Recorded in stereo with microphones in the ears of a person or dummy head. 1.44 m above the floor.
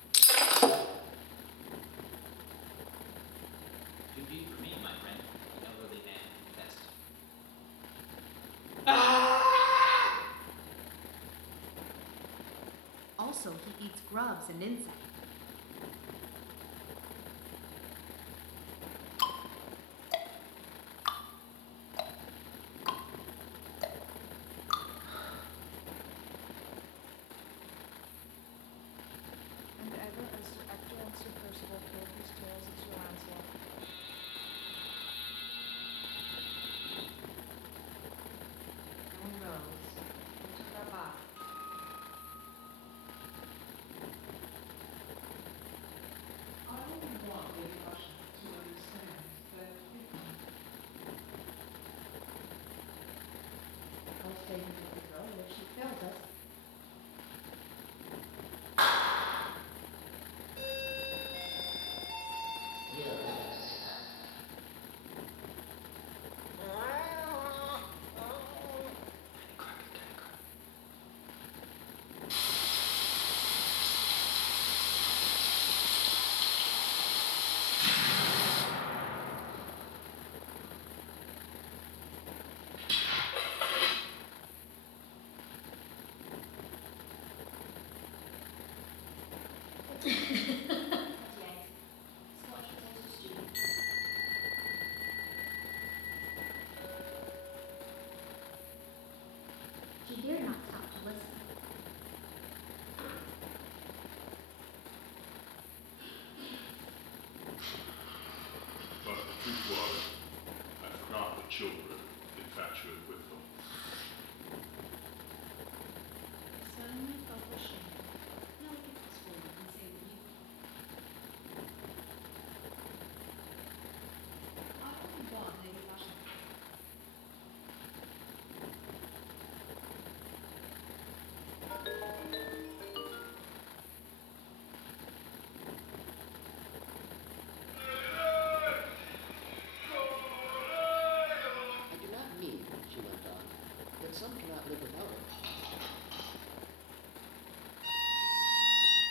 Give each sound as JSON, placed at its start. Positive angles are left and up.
{"t": 0.1, "sound": "breaking glass", "side_deg": 25, "distance_m": 1.0}
{"t": 4.1, "sound": "a man speaking", "side_deg": 80, "distance_m": 2.5}
{"t": 8.9, "sound": "a scream", "side_deg": 30, "distance_m": 3.0}
{"t": 13.2, "sound": "a woman speaking", "side_deg": -65, "distance_m": 0.7}
{"t": 19.2, "sound": "ticking", "side_deg": 70, "distance_m": 0.7}
{"t": 25.0, "sound": "breathing", "side_deg": -85, "distance_m": 1.5}
{"t": 29.8, "sound": "a woman speaking", "side_deg": 55, "distance_m": 0.7}
{"t": 33.8, "sound": "a buzzer", "side_deg": -80, "distance_m": 2.5}
{"t": 39.1, "sound": "a woman speaking", "side_deg": 5, "distance_m": 2.0}
{"t": 41.4, "sound": "a guitar", "side_deg": -15, "distance_m": 1.5}
{"t": 46.6, "sound": "a woman speaking", "side_deg": -85, "distance_m": 2.5}
{"t": 50.1, "sound": "a snare drum", "side_deg": 65, "distance_m": 3.0}
{"t": 54.2, "sound": "a woman speaking", "side_deg": 80, "distance_m": 1.5}
{"t": 58.8, "sound": "a clap", "side_deg": -75, "distance_m": 2.5}
{"t": 60.6, "sound": "a doorbell", "side_deg": -45, "distance_m": 1.4}
{"t": 66.6, "sound": "crying", "side_deg": 45, "distance_m": 0.6}
{"t": 69.3, "sound": "whispering", "side_deg": 65, "distance_m": 1.5}
{"t": 72.3, "sound": "frying", "side_deg": 60, "distance_m": 2.5}
{"t": 77.6, "sound": "an explosion", "side_deg": -80, "distance_m": 4.5}
{"t": 83.3, "sound": "dishes clattering", "side_deg": 15, "distance_m": 0.6}
{"t": 89.9, "sound": "a giggle", "side_deg": 50, "distance_m": 1.9}
{"t": 91.2, "sound": "a woman speaking", "side_deg": -25, "distance_m": 2.5}
{"t": 93.5, "sound": "a bell", "side_deg": 30, "distance_m": 1.7}
{"t": 96.8, "sound": "a clink", "side_deg": -80, "distance_m": 2.0}
{"t": 100.0, "sound": "a woman speaking", "side_deg": -80, "distance_m": 0.7}
{"t": 103.0, "sound": "a dropped coin", "side_deg": 60, "distance_m": 2.5}
{"t": 106.0, "sound": "throat clearing", "side_deg": -40, "distance_m": 1.4}
{"t": 107.6, "sound": "a dropped coin", "side_deg": -65, "distance_m": 4.5}
{"t": 109.0, "sound": "a man speaking", "side_deg": 30, "distance_m": 2.5}
{"t": 113.5, "sound": "tearing paper", "side_deg": -40, "distance_m": 3.0}
{"t": 116.6, "sound": "a woman speaking", "side_deg": -35, "distance_m": 0.9}
{"t": 118.6, "sound": "a woman speaking", "side_deg": 75, "distance_m": 3.5}
{"t": 124.8, "sound": "a woman speaking", "side_deg": -45, "distance_m": 1.6}
{"t": 126.2, "sound": "a cupboard door", "side_deg": -75, "distance_m": 4.0}
{"t": 131.7, "sound": "a ringtone", "side_deg": 30, "distance_m": 0.6}
{"t": 137.7, "sound": "singing", "side_deg": 60, "distance_m": 3.5}
{"t": 141.9, "sound": "a man speaking", "side_deg": -35, "distance_m": 1.0}
{"t": 145.3, "sound": "a dropped coin", "side_deg": -20, "distance_m": 3.0}
{"t": 147.8, "sound": "a violin", "side_deg": -50, "distance_m": 1.7}